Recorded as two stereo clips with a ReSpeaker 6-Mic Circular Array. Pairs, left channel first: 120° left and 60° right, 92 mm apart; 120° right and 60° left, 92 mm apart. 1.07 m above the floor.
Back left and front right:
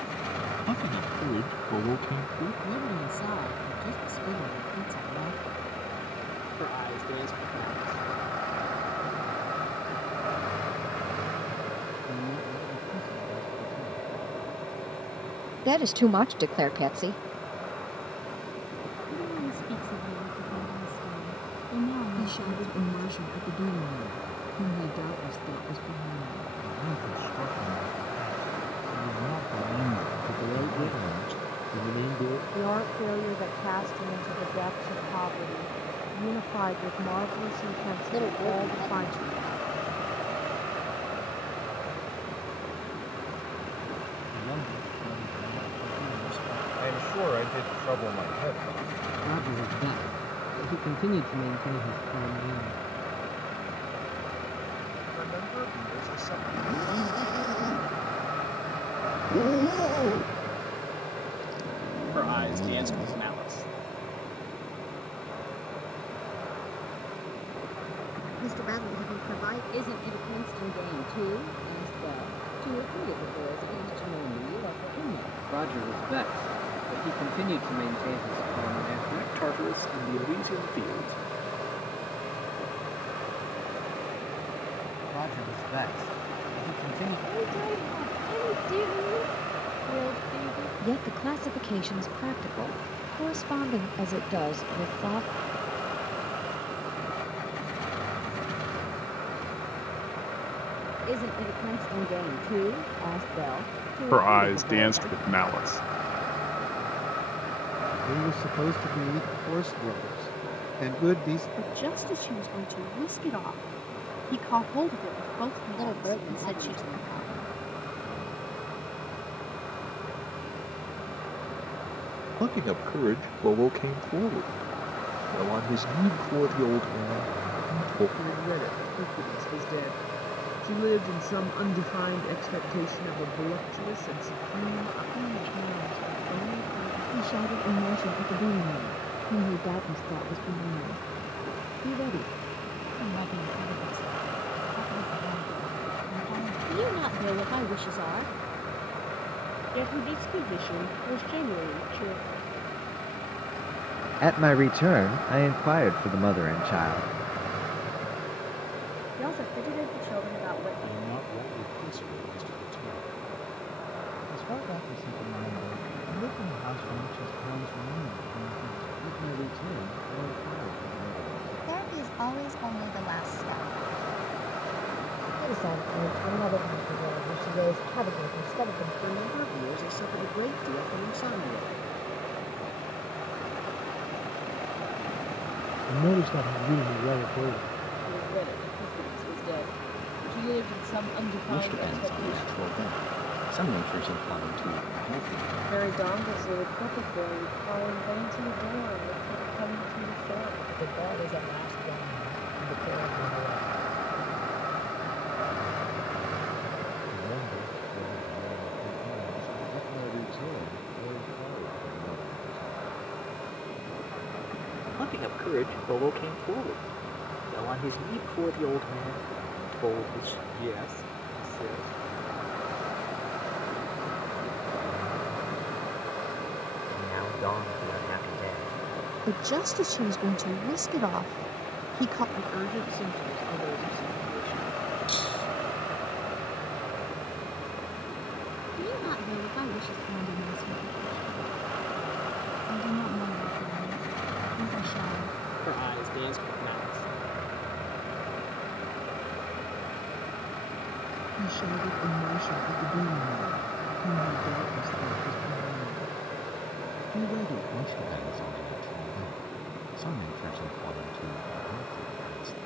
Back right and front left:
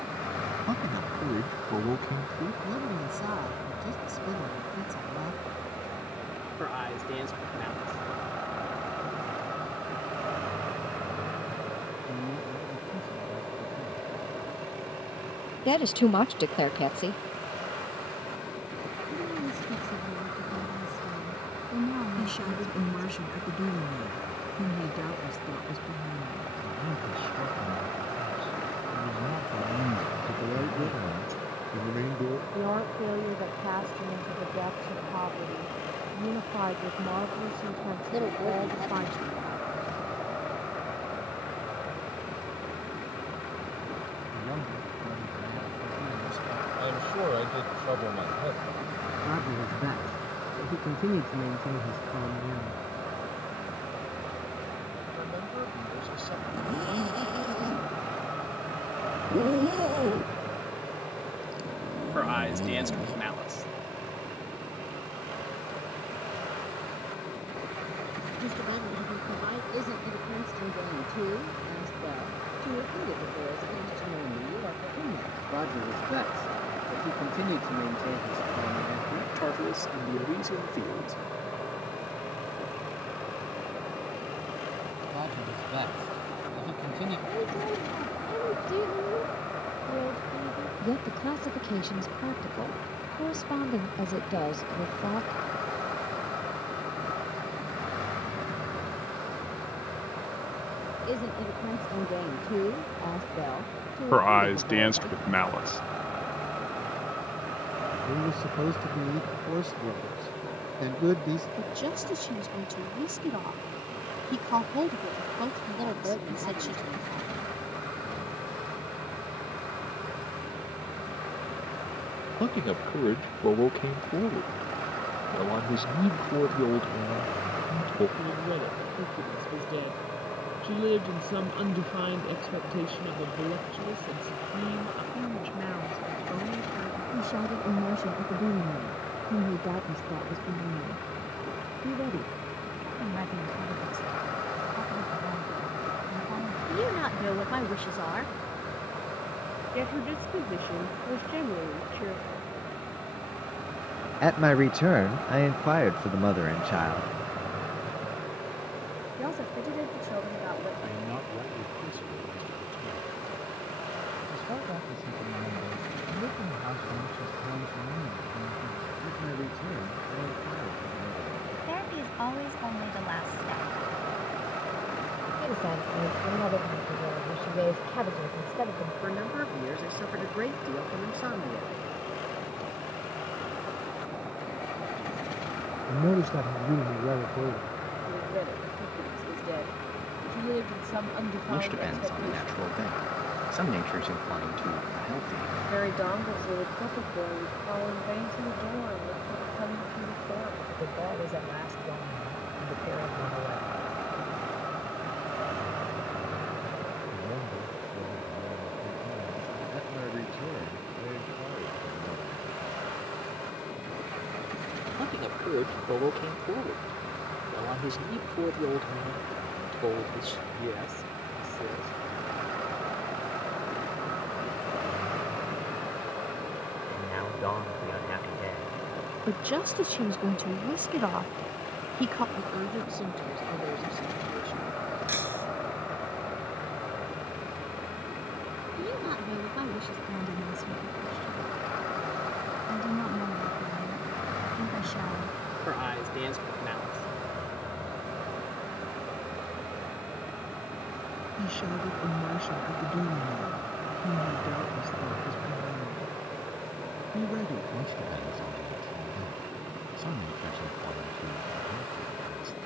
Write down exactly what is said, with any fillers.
Papa had hurried for Woking Creek. Nobody inside, but just the spinning of her feet on welcome. Her eyes danced before her. That is too much, declared Patsy. Shouted and marshaled at the doorway. Henry doubtless thought was behind them. The uncle struck him with the house. He was not for a moment, but the light went out. The main door. The art failure that cast him into the depths of poverty, unified with marvelous intensity all the fine. The younger muttered down for humorous thought. I am sure I did trouble my head. Roger was back. He continued to maintain his calm manner. For a number of years, I suffered. Her eyes danced with malice. Mister Bradley, have you provided? Isn't it a Princeton game, too? asked Belle. Two or three of the boys, at least you know me, are for inmates. Roger was vexed, but he continued to maintain his calm manner. Black Tartarus and the Elysian Fields. Roger was vexed, but he continued. They don't have any dealings, wailed Phoebe. Yet the classification is practical, corresponding as it does with Bob. Isn't it a Princeton game, too? asked Belle. Her eyes danced with malice. They were supposed to be horse brothers, and good beasts. But just as she was going to whisk it off, he caught hold of it with both hands. Little Burton said she was going to have. Plucking up courage, Bobo came forward, fell on his knee before the old man, and told him. He regretted that Hercules was dead. She lived in some undefined expectation of a voluptuous and supreme opening of mouths and bony curtain. He shouted and marshaled at the doorway, whom he doubtless thought was behind them. Be ready. Papa met him in front of us, top of the hall door, and followed. Do you not know what my wishes are? Yet her disposition was generally cheerful. At my return, I inquired for the mother and child. He also fidgeted the children about what I am not rightly possible as to the two. As far back as he can remember, he lived in the house from which his parents removed when he was. At my return, I inquired for the mother and child. Therapy is always only the last step. I decided to move to another part of the world and to raise cabbages instead of them. For a number of years, I suffered a great deal from insomnia. I noticed that his room was rather cold. He regretted that Hercules was dead. She lived in some undefined expectation. Much depends on natural things. Some natures incline to the healthy. Mary Donald's lived perfectly, calm, faintly adorned with little coming through the forest. The ball is at last gone, and the pair went away. The younger settled down in the country house. At my return, I inquired for the mother and child. Plucking up courage, Bobo came forward, fell on his knee before the old man, and told his. Yes, he says. And now dawned the unhappy day. But just as she was going to whisk it off, he caught the urgent symptoms are those of suffocation. Do you not know what my wishes are? Wondered Master Patsy. I do not know yet, Daddy. I think I shall. Her eyes danced with malice. He shouted and marshaled at the doorway, whom he doubtless thought was behind them. Be ready. Much depends on the natural thing. Some natures incline to the healthy, as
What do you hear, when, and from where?
0.7 s a man speaking: 110° left; by 2.5 s 105° left
2.6 s a woman speaking: 105° left
6.6 s a man speaking: 155° left
12.1 s a man speaking: 160° left
15.7 s a woman speaking: 100° right
19.1 s a woman speaking: 105° left
22.2 s a woman speaking: 155° left
26.6 s a man speaking: 55° left
30.3 s a man speaking: 115° left
32.5 s a woman speaking: 80° left
38.1 s a woman speaking: 90° left
44.3 s a man speaking: 100° left
46.8 s a man speaking: 55° left
49.2 s a man speaking: 120° left
55.1 s a man speaking: 65° left
56.5 s a zipper: 80° left
62.1 s a man speaking: 25° right
68.4 s a woman speaking: 65° left
69.7 s a woman speaking: 105° left
75.5 s a man speaking: 10° left
79.1 s a man speaking: 175° right
85.1 s a man speaking: 60° left
87.3 s a woman speaking: 160° right
90.8 s a woman speaking: 160° right
101.1 s a woman speaking: 115° right
104.1 s a man speaking: 170° left
108.1 s a man speaking: 45° left
111.6 s a woman speaking: 50° left
115.8 s a woman speaking: 80° left
122.4 s a man speaking: 100° right
128.2 s a woman speaking: 65° left
135.1 s a woman speaking: 140° left
137.1 s a woman speaking: 100° left
142.8 s a woman speaking: 125° left
146.7 s a woman speaking: 45° right
149.7 s a woman speaking: 130° left
154.2 s a man speaking: 5° right
159.2 s a woman speaking: 5° left
160.8 s a man speaking: 130° left
164.3 s a man speaking: 90° left
169.0 s a man speaking: 160° left
171.7 s a woman speaking: 170° left
175.4 s a woman speaking: 165° left
179.0 s a man speaking: 135° left
185.9 s a man speaking: 110° left
188.1 s a woman speaking: 110° left
191.5 s a man speaking: 140° left
195.7 s a woman speaking: 165° left
200.7 s a man speaking: 120° left
207.1 s a man speaking: 90° left
209.7 s a man speaking: 135° left
215.0 s a man speaking: 55° left
220.5 s a man speaking: 5° left
226.9 s a man speaking: 175° left
229.3 s a woman speaking: 15° right
232.3 s a woman speaking: 50° left
235.1 s breaking glass: 125° left
238.8 s a woman speaking: 85° left
240.1 s a woman speaking: 155° left
245.7 s a man speaking: 135° left
251.4 s a woman speaking: 160° left
257.7 s a man speaking: 90° left